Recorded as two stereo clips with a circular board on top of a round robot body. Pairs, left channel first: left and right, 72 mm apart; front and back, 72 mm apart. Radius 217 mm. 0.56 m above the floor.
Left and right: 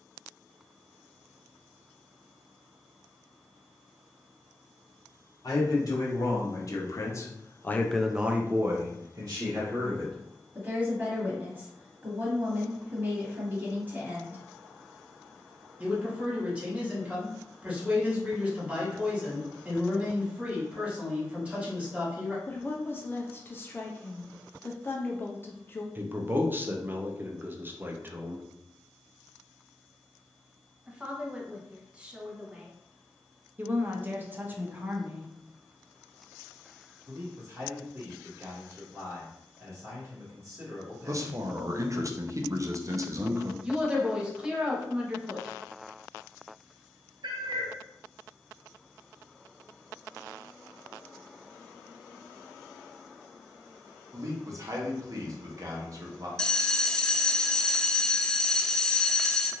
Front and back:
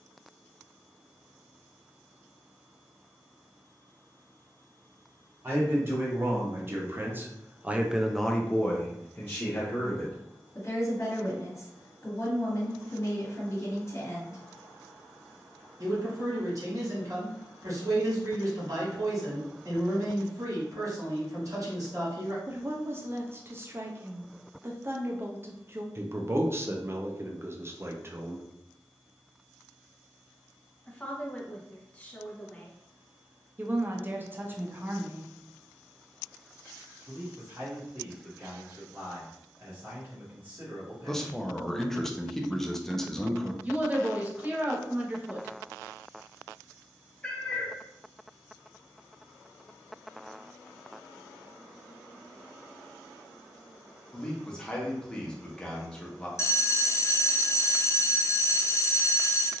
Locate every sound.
5.4 s a man speaking: 125° left, 1.6 m; by 10.1 s 60° right, 1.3 m
10.6 s a woman speaking: 35° right, 1.6 m
15.8 s a man speaking: 155° right, 2.0 m
22.5 s a woman speaking: 140° left, 0.7 m
25.9 s a man speaking: 140° right, 0.7 m
30.9 s a woman speaking: 40° right, 1.0 m
33.6 s a woman speaking: 135° right, 0.9 m
37.1 s a man speaking: 125° right, 1.6 m
41.1 s a man speaking: 85° right, 0.7 m
43.6 s a woman speaking: 150° right, 1.0 m
47.2 s a cat meowing: 75° right, 0.5 m
54.1 s a man speaking: 75° right, 1.2 m
56.4 s a bell: 15° left, 0.5 m